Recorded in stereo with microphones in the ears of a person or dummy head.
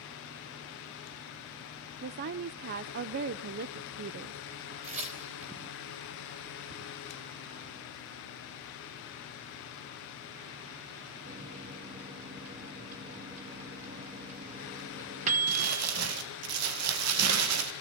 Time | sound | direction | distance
2.0 | a woman speaking | 45° right (ahead or behind) | 0.6 m
4.8 | tearing paper | 40° right (ahead or behind) | 3.5 m
11.2 | a microwave | 40° right (ahead or behind) | 2 m
15.5 | crumpling | 85° right | 2.0 m